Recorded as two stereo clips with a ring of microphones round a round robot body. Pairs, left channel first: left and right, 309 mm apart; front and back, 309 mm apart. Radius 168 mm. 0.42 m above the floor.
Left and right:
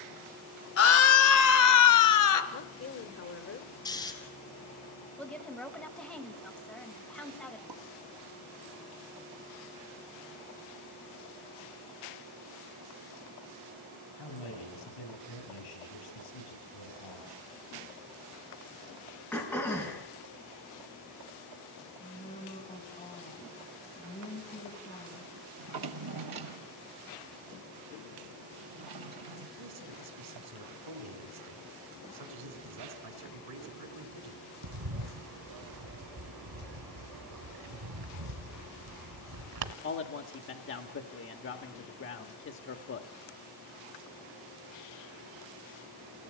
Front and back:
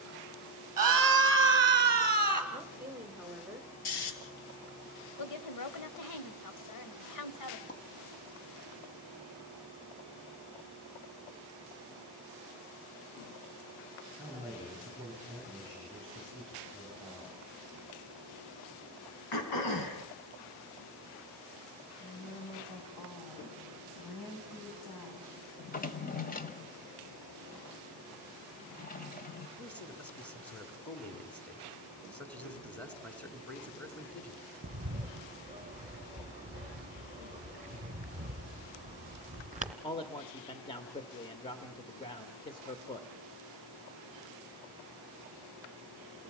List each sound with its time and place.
0.8 s a scream: 100° left, 1.6 m; by 2.4 s 105° left, 2.5 m
2.5 s a woman speaking: 95° left, 1.6 m
3.9 s snoring: 10° left, 3 m
5.2 s a woman speaking: straight ahead, 2 m
7.7 s a pop: 60° right, 1.7 m
14.2 s a man speaking: 80° left, 9 m
19.3 s throat clearing: 5° left, 5 m
22.0 s a woman speaking: 20° left, 4 m
25.6 s a drawer: 60° right, 1.3 m
29.6 s a man speaking: 85° right, 4.5 m
34.6 s a bird: 110° right, 1.7 m
39.8 s a man speaking: 65° left, 1.2 m